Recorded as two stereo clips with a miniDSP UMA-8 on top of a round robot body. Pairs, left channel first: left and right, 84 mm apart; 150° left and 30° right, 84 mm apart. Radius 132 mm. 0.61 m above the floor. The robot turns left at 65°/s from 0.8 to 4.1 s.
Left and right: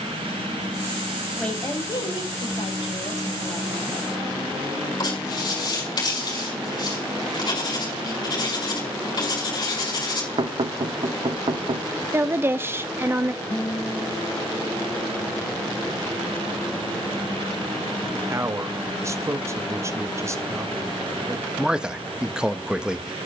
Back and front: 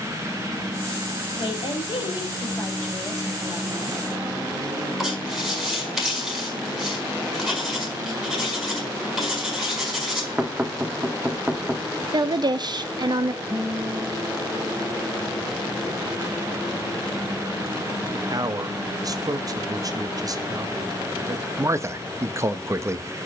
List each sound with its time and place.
1.4 s a woman speaking: 170° left, 3 m; by 4.0 s 5° right, 3 m
5.0 s writing: 55° left, 5 m
10.4 s knocking: 105° right, 1.0 m
12.1 s a woman speaking: 35° right, 0.9 m
13.5 s a guitar: 35° left, 0.9 m
18.1 s a man speaking: 50° right, 0.7 m
21.6 s a man speaking: 15° right, 0.8 m